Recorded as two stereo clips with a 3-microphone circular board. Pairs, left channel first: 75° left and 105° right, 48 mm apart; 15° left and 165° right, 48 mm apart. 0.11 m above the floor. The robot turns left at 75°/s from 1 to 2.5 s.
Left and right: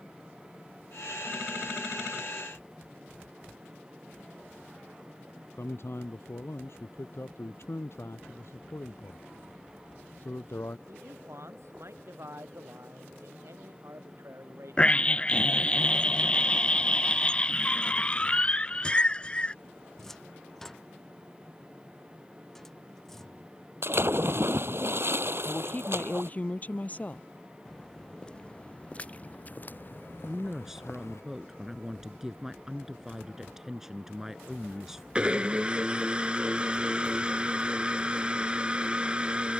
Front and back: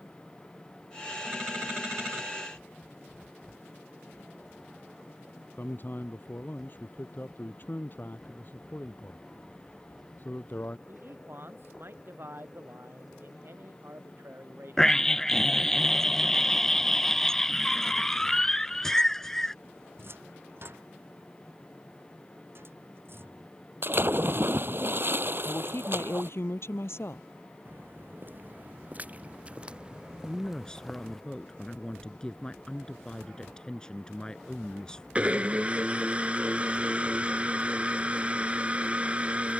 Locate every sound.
5.6 s a man speaking: 55° left
10.9 s a man speaking: 130° right
14.8 s a scream: 80° left
20.0 s a cupboard door: 160° left
23.8 s a splash: 130° right
25.4 s a woman speaking: 25° left
27.6 s footsteps: 155° left; by 31.2 s 95° left
30.2 s a woman speaking: 35° right
35.1 s a blender: 145° right